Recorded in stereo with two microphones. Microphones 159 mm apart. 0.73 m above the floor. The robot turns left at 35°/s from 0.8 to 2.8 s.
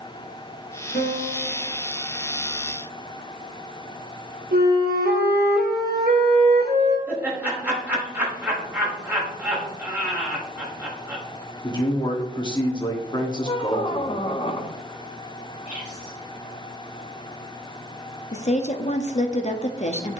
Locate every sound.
0.9 s a piano: 70° left (ahead or behind), 2.5 m; by 1.6 s 75° left (ahead or behind), 2.5 m
4.5 s a flute: 80° right, 2 m
7.1 s laughter: 10° right (ahead or behind), 4 m
11.6 s a man speaking: 30° left (ahead or behind), 1.4 m
13.4 s a squeak: 35° left (ahead or behind), 0.7 m
15.7 s whispering: 45° left (ahead or behind), 3 m
18.3 s a woman speaking: 45° left (ahead or behind), 1.0 m